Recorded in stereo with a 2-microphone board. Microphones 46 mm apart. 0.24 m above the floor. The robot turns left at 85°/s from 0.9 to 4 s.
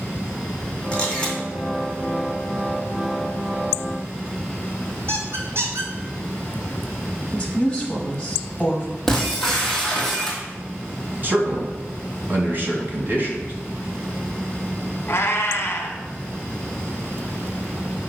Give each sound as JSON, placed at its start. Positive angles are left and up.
{"t": 0.9, "sound": "a camera shutter", "side_deg": 20, "distance_m": 1.5}
{"t": 5.1, "sound": "a squeak", "side_deg": -55, "distance_m": 1.0}
{"t": 7.3, "sound": "a woman speaking", "side_deg": 25, "distance_m": 1.0}
{"t": 9.1, "sound": "breaking glass", "side_deg": 10, "distance_m": 1.2}
{"t": 11.2, "sound": "a man speaking", "side_deg": -45, "distance_m": 1.6}
{"t": 15.1, "sound": "a cat meowing", "side_deg": 55, "distance_m": 0.7}